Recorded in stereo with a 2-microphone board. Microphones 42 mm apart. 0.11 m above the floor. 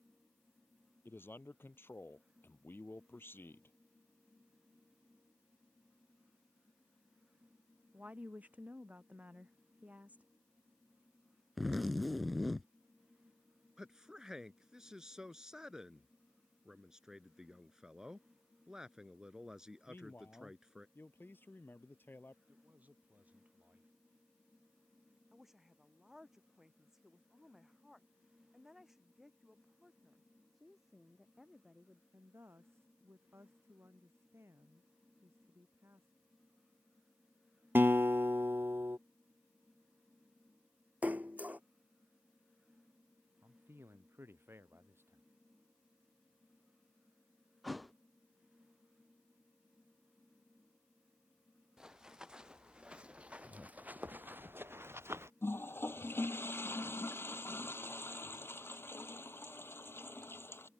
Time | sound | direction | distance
1.1 | a man speaking | 65° left (ahead or behind) | ?
7.9 | a woman speaking | 35° right (ahead or behind) | ?
11.6 | a zipper | centre (ahead or behind) | ?
13.8 | a man speaking | 15° right (ahead or behind) | ?
19.9 | a man speaking | 55° left (ahead or behind) | ?
22.5 | a man speaking | 35° right (ahead or behind) | ?
25.3 | a woman speaking | 5° right (ahead or behind) | ?
30.5 | a woman speaking | centre (ahead or behind) | ?
32.1 | a woman speaking | 75° right (ahead or behind) | ?
37.8 | a guitar | 60° right (ahead or behind) | ?
41.0 | a splash | 40° right (ahead or behind) | ?
43.4 | a man speaking | 70° right (ahead or behind) | ?
47.6 | a thud | 5° right (ahead or behind) | ?
51.8 | running footsteps | 15° right (ahead or behind) | ?
55.4 | a toilet flushing | 70° left (ahead or behind) | ?